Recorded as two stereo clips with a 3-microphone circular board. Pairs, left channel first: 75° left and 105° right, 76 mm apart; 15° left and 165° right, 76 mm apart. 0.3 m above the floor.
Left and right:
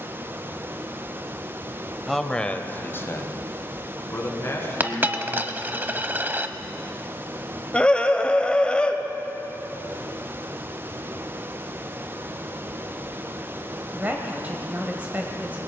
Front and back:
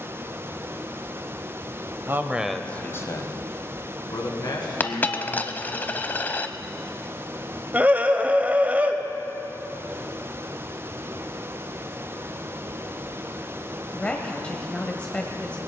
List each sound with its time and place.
2.1 s a man speaking: 165° left, 1.2 m; by 5.8 s 15° left, 5 m
4.8 s a dropped coin: 45° right, 0.7 m
7.7 s a scream: 140° left, 1.2 m
13.9 s a woman speaking: 50° right, 1.4 m